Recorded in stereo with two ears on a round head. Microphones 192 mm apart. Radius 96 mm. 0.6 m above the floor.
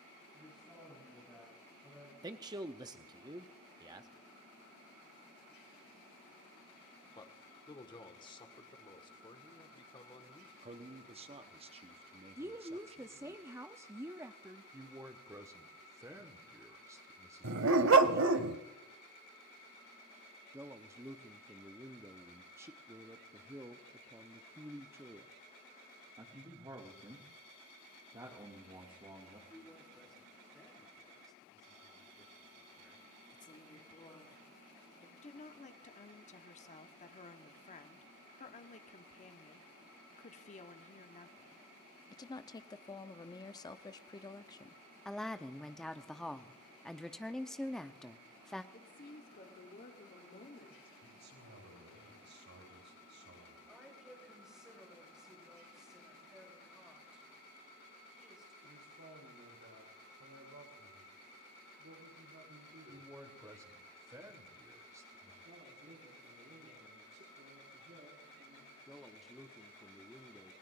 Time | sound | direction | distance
0.3 | a man speaking | 5° right (ahead or behind) | 7 m
2.2 | a man speaking | 20° right (ahead or behind) | 0.6 m
7.2 | a man speaking | 20° left (ahead or behind) | 1.4 m
10.6 | a man speaking | 30° right (ahead or behind) | 0.8 m
12.4 | a woman speaking | 15° right (ahead or behind) | 0.6 m
14.7 | a man speaking | 15° right (ahead or behind) | 1.2 m
17.4 | a dog barking | 60° right (ahead or behind) | 0.9 m
20.5 | a man speaking | 15° right (ahead or behind) | 0.7 m
26.2 | a man speaking | 20° right (ahead or behind) | 1.5 m
29.5 | a man speaking | 5° left (ahead or behind) | 2.5 m
33.3 | a woman speaking | 25° left (ahead or behind) | 2.5 m
35.2 | a woman speaking | 35° left (ahead or behind) | 1.0 m
42.1 | a woman speaking | 20° left (ahead or behind) | 0.6 m
45.0 | a woman speaking | centre (ahead or behind) | 0.7 m
48.7 | a woman speaking | 40° left (ahead or behind) | 1.8 m
51.0 | a man speaking | 60° right (ahead or behind) | 6 m
53.7 | a woman speaking | 5° right (ahead or behind) | 3 m
58.6 | a man speaking | 65° right (ahead or behind) | 3 m
62.9 | a man speaking | 15° right (ahead or behind) | 2.5 m
65.5 | a man speaking | 55° right (ahead or behind) | 4 m
68.8 | a man speaking | centre (ahead or behind) | 1.1 m